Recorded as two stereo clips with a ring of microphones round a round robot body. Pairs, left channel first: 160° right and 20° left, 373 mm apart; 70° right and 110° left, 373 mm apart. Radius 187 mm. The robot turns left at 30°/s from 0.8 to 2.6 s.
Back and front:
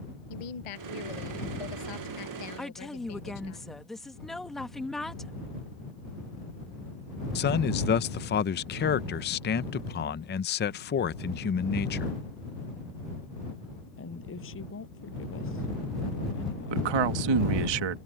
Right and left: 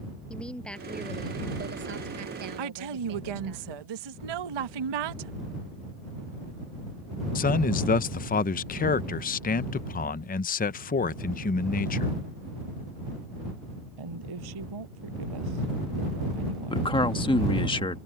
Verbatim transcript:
He leaned back wearily and pulled a soft hat down. I tell you again, sir, this is no laughing matter. Son is thus the Father's character stamped upon and set forth in human nature. And if she won't forgive us... But Carl soon reassured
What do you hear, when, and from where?
0.3 s a woman speaking: 155° right; by 3.6 s 150° left
2.6 s a woman speaking: 115° left
7.3 s a man speaking: 115° right
14.0 s a woman speaking: 145° left
16.7 s a man speaking: 10° left